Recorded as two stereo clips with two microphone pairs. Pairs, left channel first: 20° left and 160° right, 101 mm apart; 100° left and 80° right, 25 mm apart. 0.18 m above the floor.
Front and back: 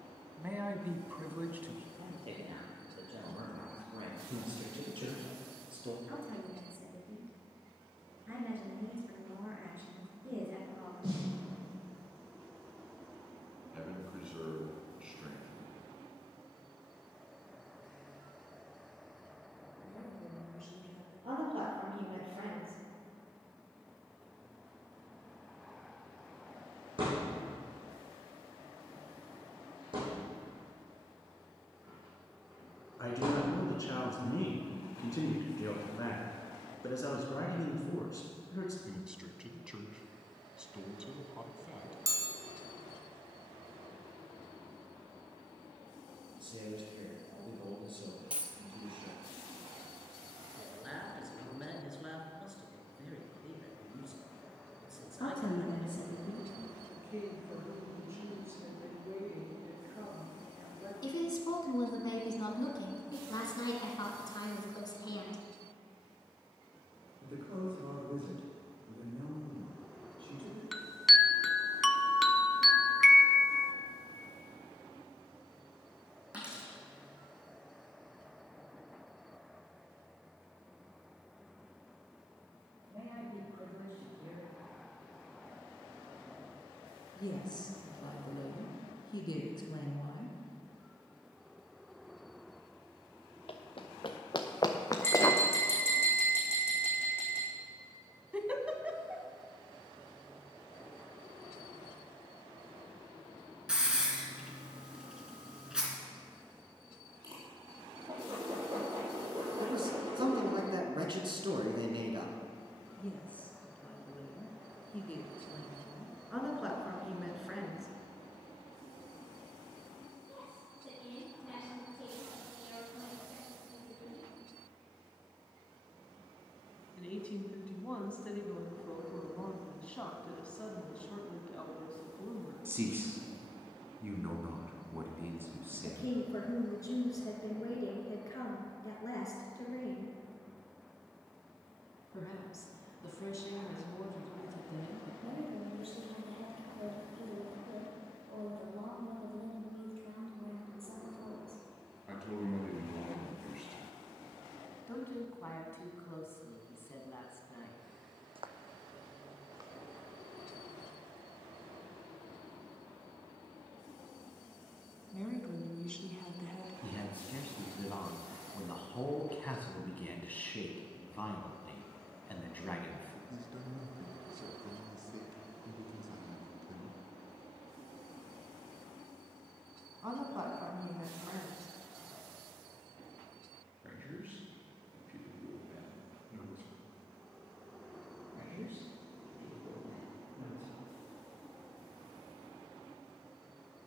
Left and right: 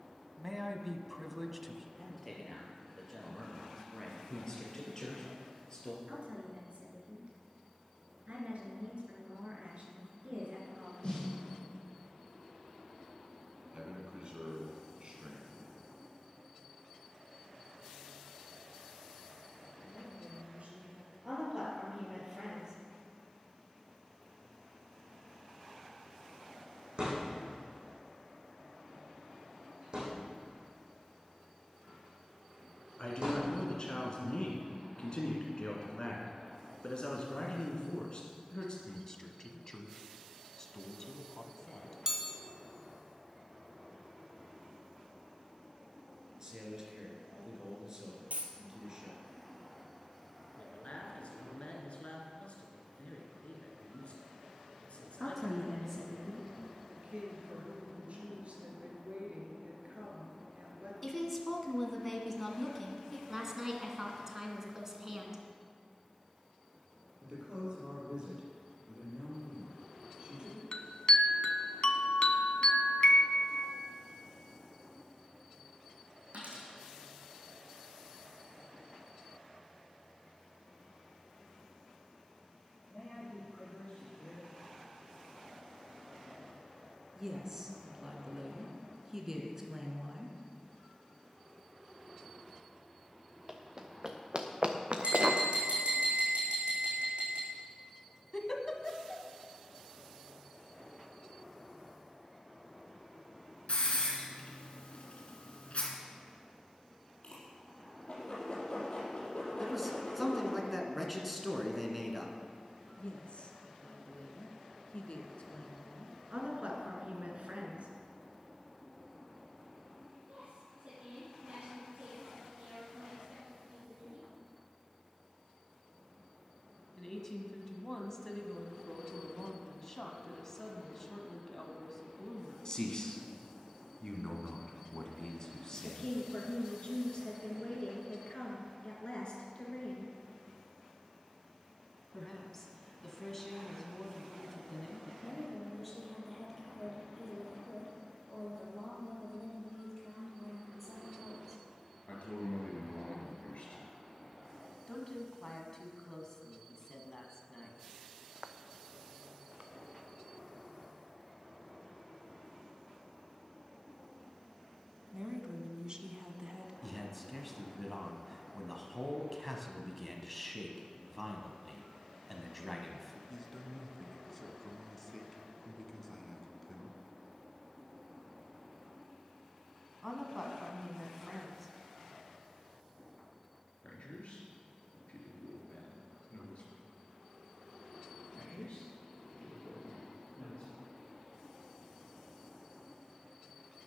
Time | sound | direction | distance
0.4 | a man speaking | 140° right | 1.1 m
2.0 | a man speaking | 170° right | 3.5 m
4.3 | a man speaking | 170° left | 4 m
6.1 | a woman speaking | 95° right | 3.5 m
11.0 | a snare drum | 165° left | 5.5 m
13.7 | a man speaking | 85° right | 2 m
19.8 | a woman speaking | 65° right | 4.5 m
21.2 | a woman speaking | 140° right | 4.5 m
27.0 | a thud | 130° right | 5.5 m
33.0 | a man speaking | 60° left | 2 m
38.9 | a man speaking | 130° left | 1.2 m
42.1 | a chime | 120° right | 2 m
46.4 | a man speaking | 140° right | 3 m
48.3 | a dropped coin | 85° right | 1.6 m
50.6 | a man speaking | 115° left | 2.5 m
55.2 | a woman speaking | 10° left | 1.6 m
56.9 | a woman speaking | 100° right | 3.5 m
61.0 | a woman speaking | 15° left | 1.5 m
63.3 | a woman speaking | 10° right | 2 m
67.2 | a woman speaking | 130° right | 4.5 m
70.7 | a chime | 105° left | 0.7 m
76.3 | a dropped coin | 85° right | 4 m
82.9 | a man speaking | 145° left | 4.5 m
87.2 | a woman speaking | 10° right | 2.5 m
93.5 | running footsteps | 5° right | 1.5 m
95.0 | tapping | 50° right | 4 m
98.3 | a giggle | 145° left | 1.1 m
103.7 | a hiss | 120° left | 2.5 m
107.2 | a whoosh | 150° left | 4.5 m
109.6 | a man speaking | 165° right | 1.9 m
113.0 | a woman speaking | 90° left | 1.8 m
116.3 | a woman speaking | 75° right | 2.5 m
120.3 | a woman speaking | 75° right | 3 m
127.0 | a woman speaking | 65° left | 1.2 m
132.7 | a man speaking | 145° left | 1.8 m
135.8 | a woman speaking | 65° left | 3 m
142.1 | a woman speaking | 40° left | 1.7 m
145.2 | a woman speaking | 170° right | 4 m
152.1 | a man speaking | 115° left | 3.5 m
154.9 | a woman speaking | 55° left | 1.8 m
158.3 | footsteps | 140° right | 0.7 m
165.1 | a woman speaking | 55° right | 1.2 m
166.8 | a man speaking | 10° left | 1.1 m
173.3 | a man speaking | 175° right | 1.4 m
180.0 | a woman speaking | 160° right | 1.7 m
183.8 | a man speaking | 130° left | 3.5 m
188.3 | a man speaking | 150° left | 4.5 m